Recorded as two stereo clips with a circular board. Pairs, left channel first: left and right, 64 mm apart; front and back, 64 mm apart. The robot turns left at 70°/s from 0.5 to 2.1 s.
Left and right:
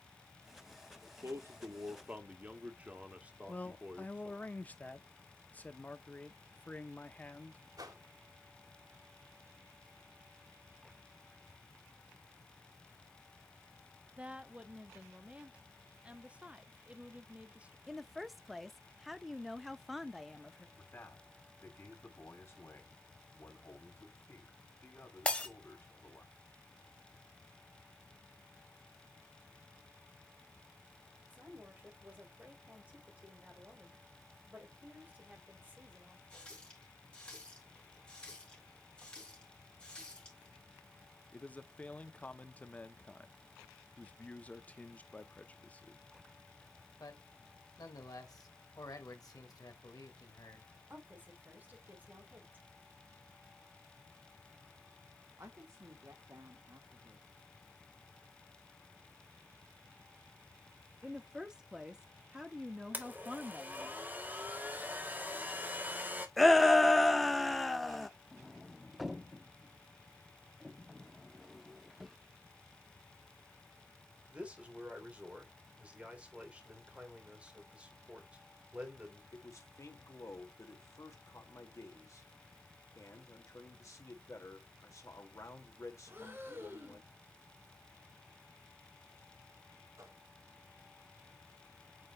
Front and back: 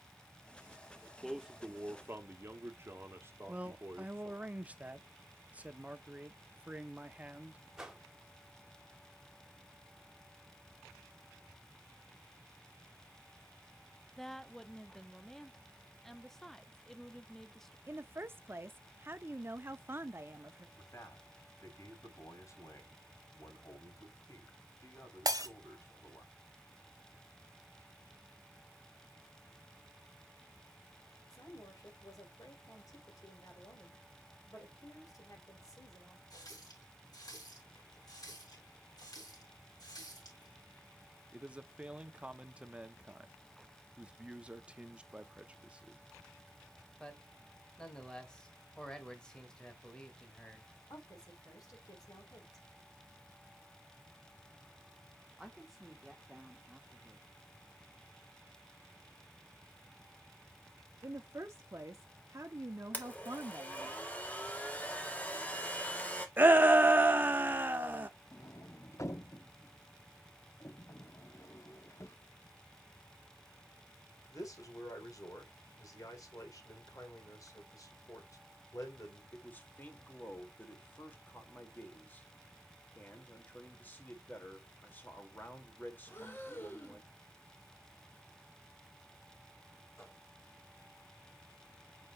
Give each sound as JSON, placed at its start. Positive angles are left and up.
{"t": 1.1, "sound": "a man speaking", "azimuth_deg": -75, "distance_m": 1.1}
{"t": 3.5, "sound": "a man speaking", "azimuth_deg": 130, "distance_m": 0.8}
{"t": 7.8, "sound": "a whoosh", "azimuth_deg": -100, "distance_m": 1.6}
{"t": 14.2, "sound": "a woman speaking", "azimuth_deg": -75, "distance_m": 0.5}
{"t": 17.9, "sound": "a woman speaking", "azimuth_deg": 180, "distance_m": 0.6}
{"t": 20.8, "sound": "a man speaking", "azimuth_deg": 35, "distance_m": 4.0}
{"t": 25.2, "sound": "breaking glass", "azimuth_deg": 160, "distance_m": 1.2}
{"t": 31.3, "sound": "a woman speaking", "azimuth_deg": -25, "distance_m": 3.0}
{"t": 36.3, "sound": "a running tap", "azimuth_deg": 15, "distance_m": 3.5}
{"t": 41.3, "sound": "a man speaking", "azimuth_deg": 125, "distance_m": 0.7}
{"t": 47.0, "sound": "a man speaking", "azimuth_deg": 75, "distance_m": 2.0}
{"t": 50.9, "sound": "a woman speaking", "azimuth_deg": -30, "distance_m": 4.5}
{"t": 55.4, "sound": "a woman speaking", "azimuth_deg": -95, "distance_m": 1.3}
{"t": 61.0, "sound": "a woman speaking", "azimuth_deg": -165, "distance_m": 0.7}
{"t": 62.9, "sound": "a blender", "azimuth_deg": -50, "distance_m": 1.5}
{"t": 66.4, "sound": "a shout", "azimuth_deg": 175, "distance_m": 0.6}
{"t": 68.3, "sound": "a sliding door", "azimuth_deg": -5, "distance_m": 0.6}
{"t": 74.3, "sound": "a man speaking", "azimuth_deg": -20, "distance_m": 2.5}
{"t": 79.3, "sound": "a man speaking", "azimuth_deg": 55, "distance_m": 2.0}
{"t": 86.1, "sound": "breathing", "azimuth_deg": -45, "distance_m": 1.4}
{"t": 90.0, "sound": "a whoosh", "azimuth_deg": -50, "distance_m": 6.0}